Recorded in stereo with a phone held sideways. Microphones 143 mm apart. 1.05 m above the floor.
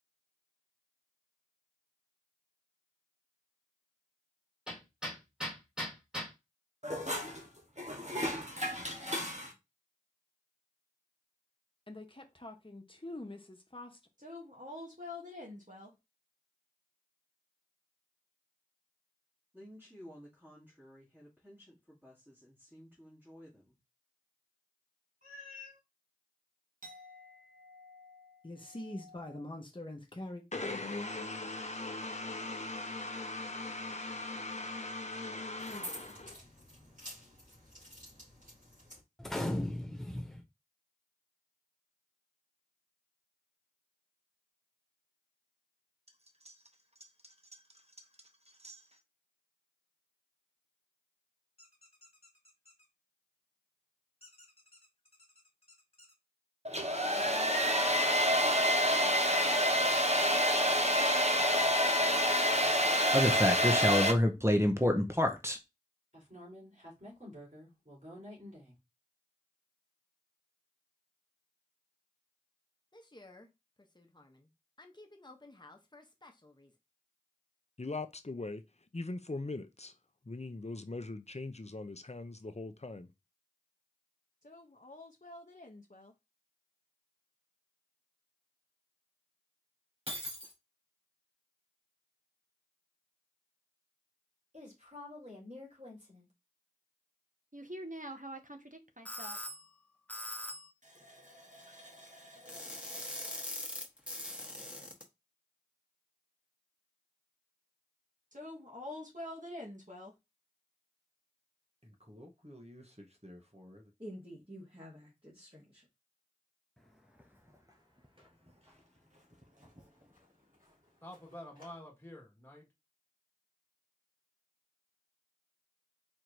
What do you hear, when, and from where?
4.7 s hammering: 5° right (ahead or behind), 2.5 m
6.8 s dishes clattering: 55° right (ahead or behind), 1.1 m
11.9 s a woman speaking: 35° left (ahead or behind), 0.9 m
14.2 s a woman speaking: 60° right (ahead or behind), 1.1 m
19.5 s a woman speaking: 15° right (ahead or behind), 2.5 m
25.2 s a cat meowing: 75° right (ahead or behind), 3 m
26.8 s a clink: 70° right (ahead or behind), 1.8 m
28.4 s a man speaking: 35° left (ahead or behind), 0.8 m
30.5 s a blender: 50° left (ahead or behind), 0.7 m
35.6 s keys jangling: 60° right (ahead or behind), 3 m
39.2 s a gunshot: 5° left (ahead or behind), 0.8 m
46.1 s cutlery clinking: 45° right (ahead or behind), 0.6 m
51.6 s a squeak: 40° left (ahead or behind), 1.2 m
56.6 s a hair dryer: 50° right (ahead or behind), 0.6 m
63.1 s a man speaking: 20° right (ahead or behind), 0.6 m
66.1 s a woman speaking: 60° right (ahead or behind), 3.5 m
72.9 s a woman speaking: 30° left (ahead or behind), 0.7 m
77.8 s a man speaking: 50° left (ahead or behind), 0.5 m
84.4 s a woman speaking: 60° left (ahead or behind), 0.6 m
90.1 s breaking glass: 40° right (ahead or behind), 2 m
94.5 s a woman speaking: 55° right (ahead or behind), 3.5 m
97.5 s a woman speaking: 65° right (ahead or behind), 0.8 m
99.0 s a doorbell: 10° left (ahead or behind), 0.7 m
100.8 s a running tap: 60° right (ahead or behind), 1.1 m
102.5 s crushing: 10° right (ahead or behind), 1.1 m
108.3 s a woman speaking: 60° right (ahead or behind), 1.3 m
111.8 s a man speaking: 45° right (ahead or behind), 0.8 m
114.0 s a woman speaking: 40° right (ahead or behind), 1.5 m
116.8 s footsteps: 5° left (ahead or behind), 1.1 m; by 121.8 s 70° right (ahead or behind), 3 m
121.0 s a man speaking: 15° left (ahead or behind), 1.4 m